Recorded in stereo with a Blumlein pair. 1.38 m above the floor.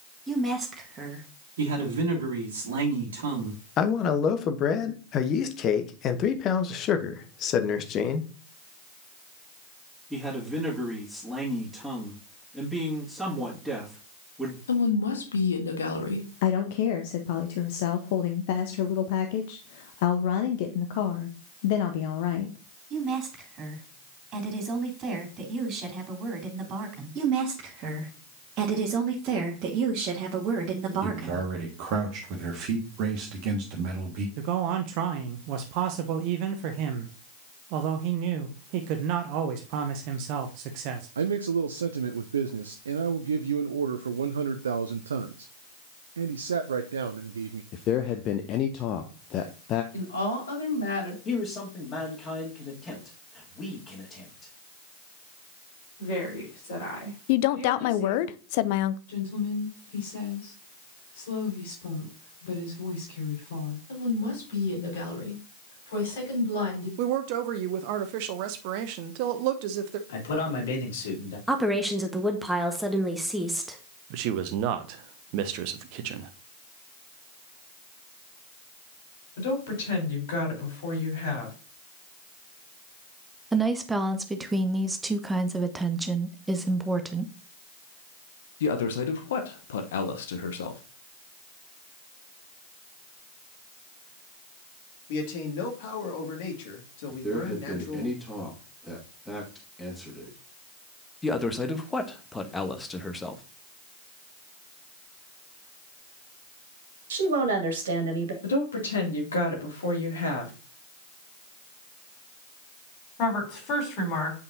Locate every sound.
0.3 s a woman speaking: 10° right, 1.6 m; by 1.3 s 25° right, 1.9 m
1.6 s a man speaking: 55° right, 1.7 m
3.8 s a man speaking: 30° left, 0.9 m
10.1 s a man speaking: straight ahead, 2 m
14.7 s a woman speaking: 70° left, 1.4 m
16.4 s a woman speaking: 50° left, 0.7 m
22.9 s a woman speaking: 30° right, 3 m
27.1 s a woman speaking: 30° right, 1.7 m
31.0 s a man speaking: 45° right, 1.5 m
34.4 s a man speaking: 45° right, 0.9 m
41.1 s a man speaking: 70° right, 0.6 m
47.7 s a man speaking: 35° left, 0.7 m
49.9 s a woman speaking: 70° left, 5 m
51.2 s a man speaking: 25° left, 2.5 m
56.0 s a woman speaking: 65° left, 4 m
57.3 s a woman speaking: 50° left, 0.5 m
59.1 s a woman speaking: 60° left, 5 m
63.9 s a woman speaking: 60° left, 4.5 m
67.0 s a woman speaking: 45° right, 0.9 m
70.1 s a man speaking: 60° left, 3 m
71.5 s a woman speaking: 5° right, 1.4 m
74.1 s a man speaking: 45° right, 0.9 m
79.4 s a woman speaking: 55° left, 4.5 m
83.5 s a woman speaking: 10° right, 0.8 m
88.6 s a man speaking: 60° left, 1.0 m
95.1 s a man speaking: 50° left, 2.5 m
97.1 s a man speaking: 10° left, 2 m
101.2 s a man speaking: 10° left, 1.1 m
107.1 s a woman speaking: 60° right, 1.9 m
108.4 s a woman speaking: 70° left, 2.5 m
113.2 s a woman speaking: 40° left, 3.5 m